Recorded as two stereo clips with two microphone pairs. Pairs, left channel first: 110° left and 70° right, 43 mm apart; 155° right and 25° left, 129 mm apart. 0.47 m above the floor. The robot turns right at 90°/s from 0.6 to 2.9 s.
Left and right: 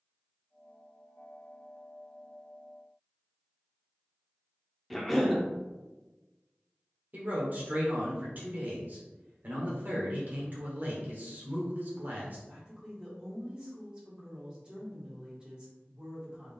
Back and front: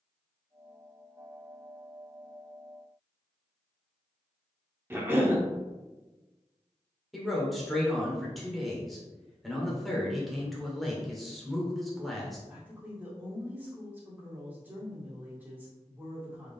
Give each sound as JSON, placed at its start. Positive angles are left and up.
{"t": 4.9, "sound": "a cough", "azimuth_deg": 20, "distance_m": 0.7}
{"t": 7.1, "sound": "a man speaking", "azimuth_deg": -65, "distance_m": 1.1}
{"t": 12.5, "sound": "a woman speaking", "azimuth_deg": -35, "distance_m": 1.3}